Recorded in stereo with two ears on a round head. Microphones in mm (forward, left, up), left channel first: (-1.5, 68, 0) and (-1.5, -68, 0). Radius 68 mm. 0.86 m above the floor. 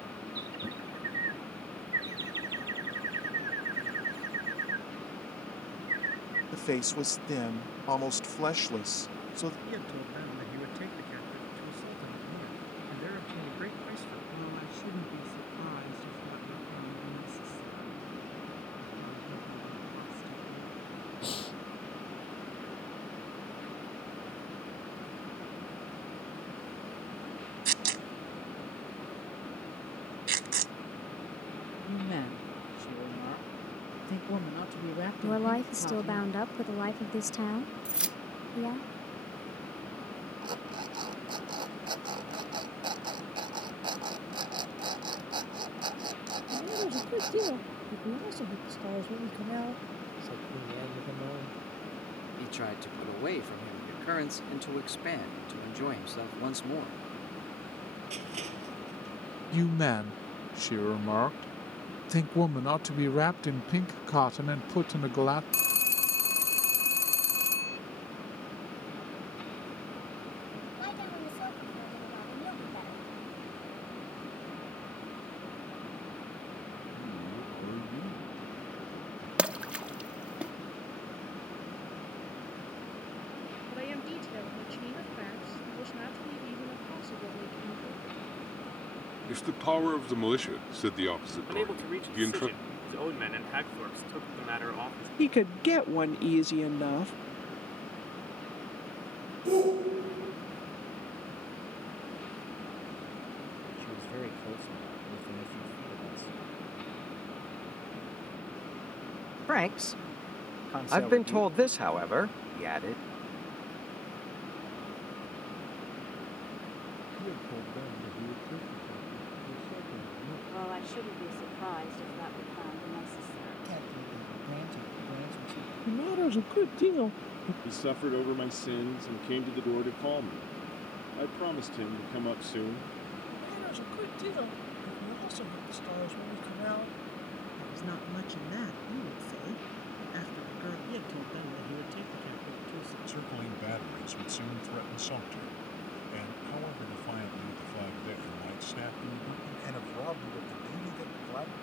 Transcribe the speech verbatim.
The face was thin, almost fleshless, so that he had told them that he would take the captive to a sultan of India, and there obtain a great price for it. Well, I shouldn't be surprised if that would find necessary. You men, she remarked, think women ought to be wrapped in your life is still bound up with the life of this town? Yeah? It was a good deal. But we also hit the stars when we come out, said Queen Anne with a moan. He tried to put away from him the currents and to expand, to enjoy himself once more. You men, she remarked, think woman ought to be wrapped in pink cotton and put in a glass. But I am detailed in a chain of facts which naturally even impossible make imperfect. It's the power of the militia, said the opposite party. Unable to reach a decision, his own men and Hagthorpe's took the matter off his... He could get one easy enough. She was very close now, within a few feet of us. Franks, I've been told this, however, he added. Well, I shouldn't be surprised if that were found necessary. It matters a good deal. He suffered over my sins and came to the door to call me. I promised him to come up soon. It matters a good deal. We also hit the stars when we come out. There was not much in that, you would say. After the girl, he had told them that he would take the captive to us. Circling batteries would soon threaten Sumter, and however defiantly the flag bearer might snap in and have robbed it of the beauty that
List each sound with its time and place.
0.3 s a bird: 25° right (ahead or behind)
6.5 s a man speaking: 25° left (ahead or behind)
9.7 s a man speaking: 85° right
14.3 s a woman speaking: 80° left
21.2 s breathing: 35° left (ahead or behind)
27.6 s tearing paper: 70° right (ahead or behind)
31.9 s a man speaking: 55° left (ahead or behind)
35.2 s a woman speaking: 20° left (ahead or behind)
37.9 s keys jangling: 5° right (ahead or behind)
40.4 s an alarm clock: 30° right (ahead or behind)
46.5 s a man speaking: 25° right (ahead or behind)
52.4 s a man speaking: 70° left (ahead or behind)
58.1 s crushing: 45° right (ahead or behind)
59.5 s a man speaking: 25° left (ahead or behind)
65.5 s a phone ringing: 20° left (ahead or behind)
70.8 s a woman speaking: 30° left (ahead or behind)
77.0 s a man speaking: 55° left (ahead or behind)
79.4 s a splash: 10° right (ahead or behind)
83.7 s a woman speaking: centre (ahead or behind)
89.3 s a man speaking: centre (ahead or behind)
91.5 s a man speaking: 15° right (ahead or behind)
95.2 s a woman speaking: 40° left (ahead or behind)
99.5 s a shout: 35° right (ahead or behind)
103.8 s a man speaking: 15° left (ahead or behind)
109.5 s a man speaking: 5° left (ahead or behind)
110.9 s a man speaking: 10° right (ahead or behind)
117.2 s a man speaking: 30° left (ahead or behind)
120.5 s a woman speaking: 5° left (ahead or behind)
123.7 s a man speaking: 60° right (ahead or behind)
125.9 s a man speaking: 45° left (ahead or behind)
127.6 s a man speaking: 55° left (ahead or behind)
133.3 s a man speaking: 80° left
137.6 s a woman speaking: 25° left (ahead or behind)
140.9 s a man speaking: 45° right (ahead or behind)
143.1 s a man speaking: 60° left (ahead or behind)
149.4 s a man speaking: 20° left (ahead or behind)